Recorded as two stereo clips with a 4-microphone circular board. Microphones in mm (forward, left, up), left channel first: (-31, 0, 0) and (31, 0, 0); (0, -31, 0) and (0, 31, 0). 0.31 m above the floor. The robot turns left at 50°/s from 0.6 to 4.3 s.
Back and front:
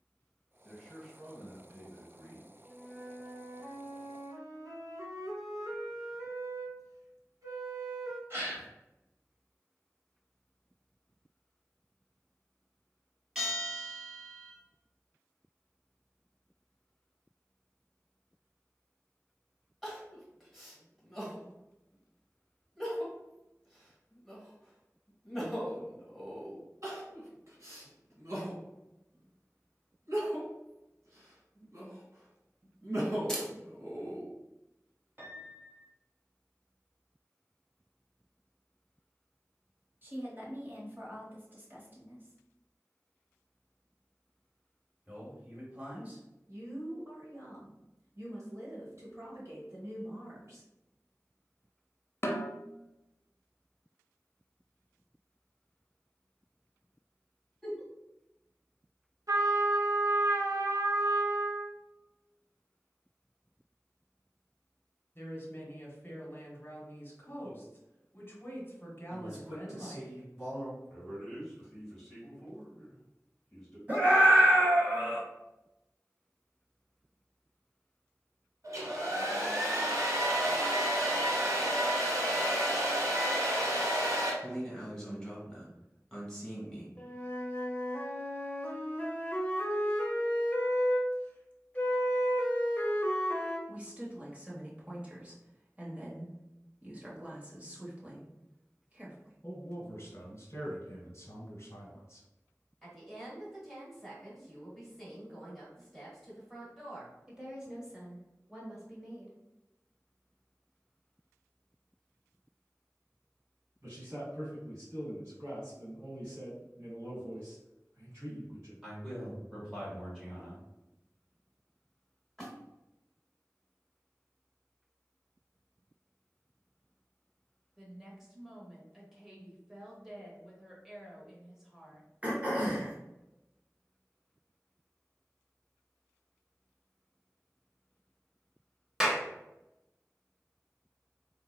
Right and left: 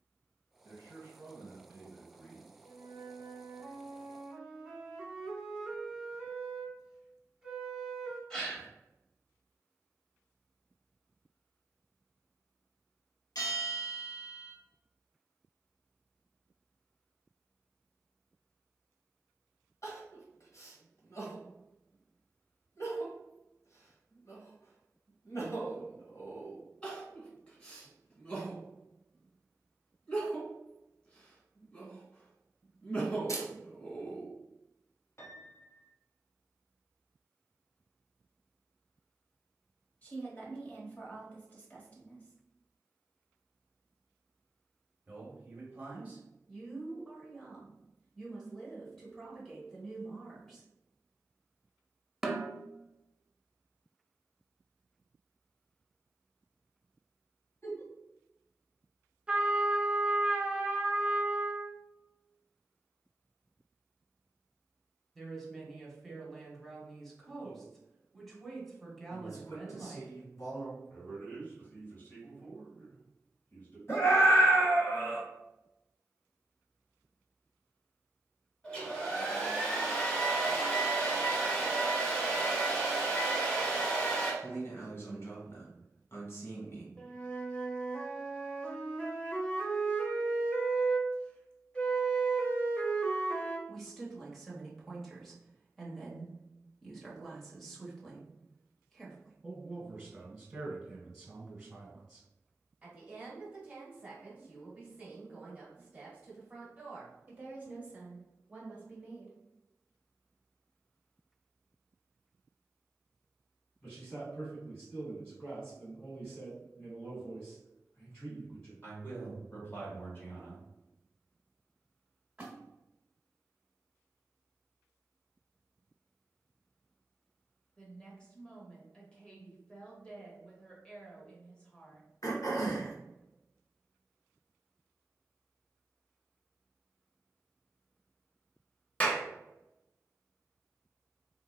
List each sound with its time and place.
0.6 s a man speaking: 105° left, 2.0 m; by 2.5 s 10° left, 2.0 m
2.6 s a flute: 90° left, 0.8 m; by 8.2 s 10° left, 0.8 m
8.3 s a gasp: 15° right, 1.1 m
13.3 s a bell: 80° right, 2.0 m
19.8 s crying: 85° right, 1.2 m
26.8 s crying: 25° right, 1.7 m
33.3 s a camera shutter: 95° right, 0.9 m
35.2 s a piano: 45° right, 1.1 m
40.0 s a woman speaking: 35° right, 1.2 m
45.1 s a man speaking: 40° left, 1.3 m
46.5 s a woman speaking: 20° right, 1.4 m
52.2 s a snare drum: 175° left, 0.5 m
57.6 s a giggle: 80° right, 1.7 m
59.3 s a trumpet: 15° left, 0.5 m
65.2 s a woman speaking: 175° right, 1.1 m
69.1 s a man speaking: 75° right, 1.9 m
70.8 s a man speaking: 85° right, 1.6 m
73.9 s a scream: 55° right, 1.5 m
78.6 s a hair dryer: 20° right, 1.1 m
84.4 s a man speaking: 100° right, 1.3 m
87.0 s a flute: 140° right, 0.7 m
93.7 s a woman speaking: 10° right, 0.9 m
99.4 s a man speaking: 170° left, 1.1 m
102.8 s a woman speaking: 95° left, 1.4 m
107.3 s a woman speaking: 60° left, 1.3 m
113.8 s a man speaking: 45° right, 1.8 m
118.8 s a man speaking: 70° right, 1.4 m
122.4 s a splash: 105° left, 1.4 m
127.8 s a woman speaking: 65° right, 0.9 m
132.2 s throat clearing: 65° right, 1.0 m
139.0 s a clap: 60° right, 0.7 m